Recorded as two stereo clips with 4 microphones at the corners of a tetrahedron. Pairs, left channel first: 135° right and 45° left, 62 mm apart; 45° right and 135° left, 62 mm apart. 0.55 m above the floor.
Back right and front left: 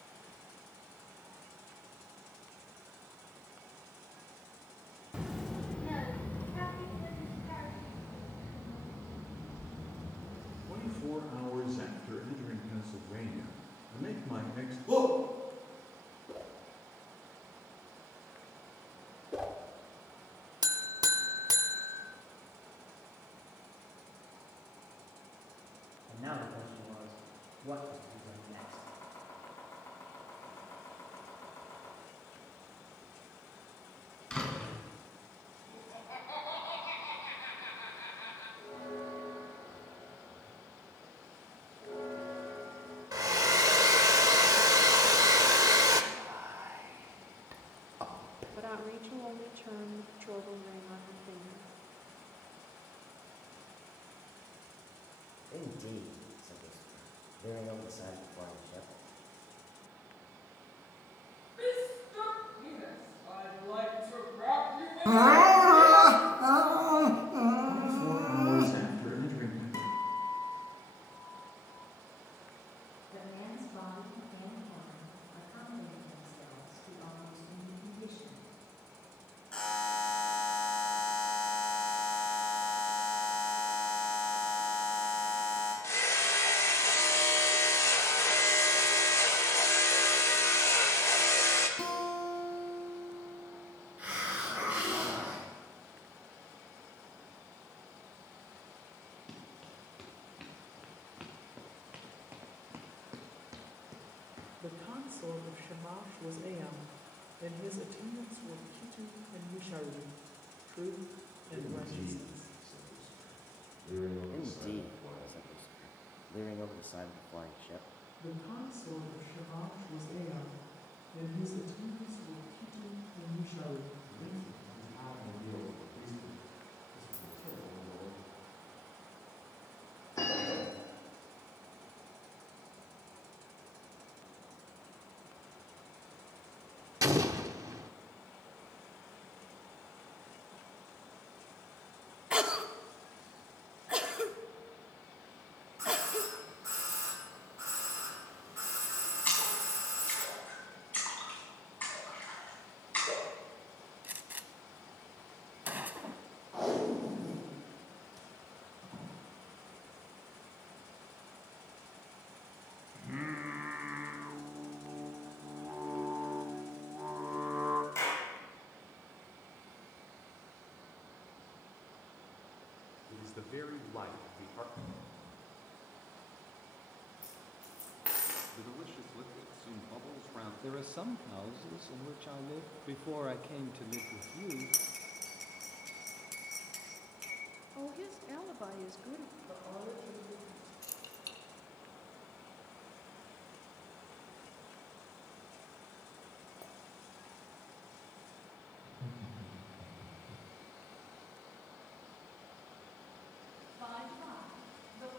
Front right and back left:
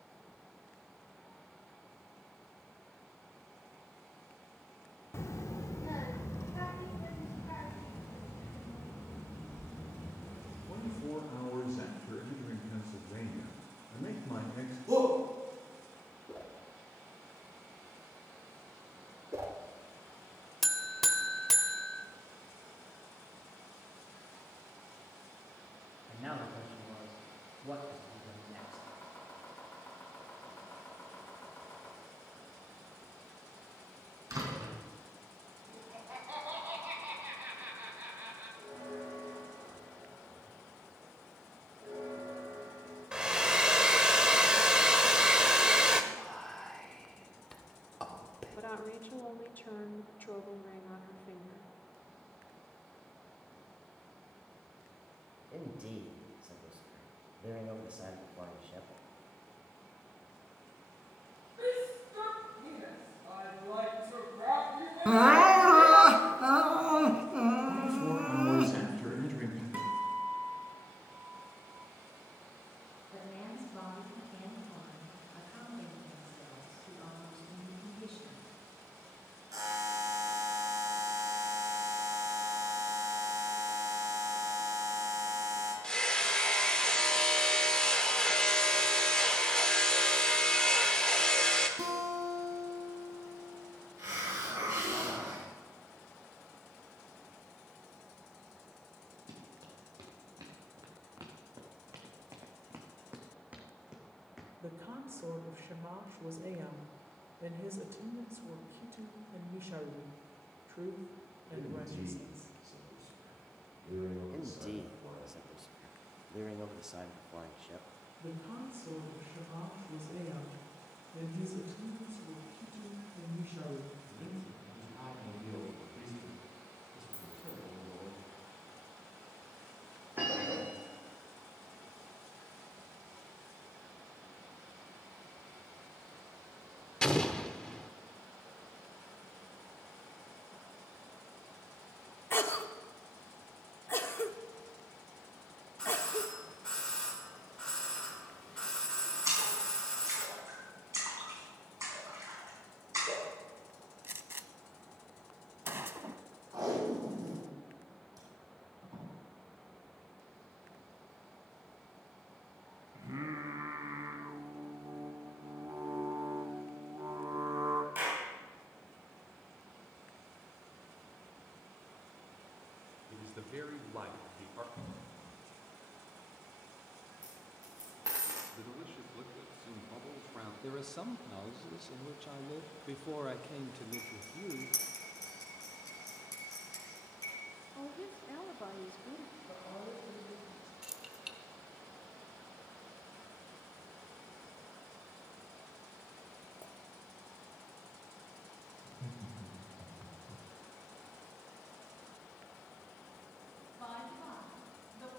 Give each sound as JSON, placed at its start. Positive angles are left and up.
{"t": 5.1, "sound": "a child speaking", "azimuth_deg": -25, "distance_m": 0.5}
{"t": 10.7, "sound": "a man speaking", "azimuth_deg": -55, "distance_m": 1.5}
{"t": 14.9, "sound": "a shout", "azimuth_deg": 115, "distance_m": 7.0}
{"t": 16.3, "sound": "a whoosh", "azimuth_deg": -60, "distance_m": 1.2}
{"t": 19.3, "sound": "a whoosh", "azimuth_deg": 120, "distance_m": 1.3}
{"t": 20.6, "sound": "a buzzer", "azimuth_deg": 45, "distance_m": 0.7}
{"t": 26.1, "sound": "a man speaking", "azimuth_deg": 70, "distance_m": 2.5}
{"t": 28.6, "sound": "chopping", "azimuth_deg": -100, "distance_m": 5.5}
{"t": 34.3, "sound": "a door slam", "azimuth_deg": 150, "distance_m": 3.5}
{"t": 35.7, "sound": "laughter", "azimuth_deg": -170, "distance_m": 4.5}
{"t": 38.6, "sound": "a bell", "azimuth_deg": -165, "distance_m": 7.5}
{"t": 43.1, "sound": "a hair dryer", "azimuth_deg": 60, "distance_m": 1.0}
{"t": 46.1, "sound": "whispering", "azimuth_deg": 35, "distance_m": 1.6}
{"t": 48.6, "sound": "a woman speaking", "azimuth_deg": 0, "distance_m": 1.0}
{"t": 55.5, "sound": "a man speaking", "azimuth_deg": -155, "distance_m": 1.9}
{"t": 61.6, "sound": "a shout", "azimuth_deg": 140, "distance_m": 7.0}
{"t": 65.0, "sound": "crying", "azimuth_deg": 65, "distance_m": 1.1}
{"t": 67.7, "sound": "a man speaking", "azimuth_deg": -135, "distance_m": 4.0}
{"t": 69.7, "sound": "a guitar", "azimuth_deg": -160, "distance_m": 3.5}
{"t": 73.1, "sound": "a woman speaking", "azimuth_deg": -125, "distance_m": 6.5}
{"t": 79.5, "sound": "a buzzer", "azimuth_deg": 150, "distance_m": 4.0}
{"t": 85.8, "sound": "hammering", "azimuth_deg": -115, "distance_m": 1.4}
{"t": 91.8, "sound": "a guitar", "azimuth_deg": 155, "distance_m": 1.6}
{"t": 94.0, "sound": "a hiss", "azimuth_deg": 110, "distance_m": 5.0}
{"t": 99.3, "sound": "running footsteps", "azimuth_deg": 140, "distance_m": 4.0}
{"t": 104.6, "sound": "a woman speaking", "azimuth_deg": 95, "distance_m": 1.5}
{"t": 111.5, "sound": "a man speaking", "azimuth_deg": 150, "distance_m": 5.5}
{"t": 114.3, "sound": "a man speaking", "azimuth_deg": -150, "distance_m": 0.7}
{"t": 118.2, "sound": "a woman speaking", "azimuth_deg": -175, "distance_m": 4.5}
{"t": 124.1, "sound": "a man speaking", "azimuth_deg": -145, "distance_m": 5.5}
{"t": 127.1, "sound": "keys jangling", "azimuth_deg": 10, "distance_m": 2.5}
{"t": 130.2, "sound": "a bell", "azimuth_deg": -170, "distance_m": 4.5}
{"t": 137.0, "sound": "an explosion", "azimuth_deg": 30, "distance_m": 0.7}
{"t": 142.3, "sound": "a cough", "azimuth_deg": -20, "distance_m": 0.9}
{"t": 145.8, "sound": "a doorbell", "azimuth_deg": 30, "distance_m": 3.0}
{"t": 149.2, "sound": "a splash", "azimuth_deg": 165, "distance_m": 5.5}
{"t": 154.0, "sound": "a gunshot", "azimuth_deg": 100, "distance_m": 0.5}
{"t": 156.5, "sound": "tape being pulled", "azimuth_deg": 135, "distance_m": 4.5}
{"t": 162.9, "sound": "singing", "azimuth_deg": 115, "distance_m": 1.2}
{"t": 167.9, "sound": "a clap", "azimuth_deg": -170, "distance_m": 3.5}
{"t": 173.1, "sound": "a man speaking", "azimuth_deg": -165, "distance_m": 1.3}
{"t": 174.8, "sound": "a cough", "azimuth_deg": -85, "distance_m": 5.5}
{"t": 177.2, "sound": "a dropped coin", "azimuth_deg": 115, "distance_m": 4.5}
{"t": 178.5, "sound": "a man speaking", "azimuth_deg": 100, "distance_m": 1.2}
{"t": 180.6, "sound": "a man speaking", "azimuth_deg": 25, "distance_m": 0.7}
{"t": 183.9, "sound": "cutlery clinking", "azimuth_deg": -40, "distance_m": 3.5}
{"t": 187.8, "sound": "a woman speaking", "azimuth_deg": -30, "distance_m": 0.9}
{"t": 189.5, "sound": "a woman speaking", "azimuth_deg": -15, "distance_m": 2.0}
{"t": 190.8, "sound": "keys jangling", "azimuth_deg": -145, "distance_m": 0.8}
{"t": 196.6, "sound": "a clink", "azimuth_deg": 15, "distance_m": 0.9}
{"t": 198.8, "sound": "laughter", "azimuth_deg": 25, "distance_m": 2.5}
{"t": 203.8, "sound": "a woman speaking", "azimuth_deg": 20, "distance_m": 3.5}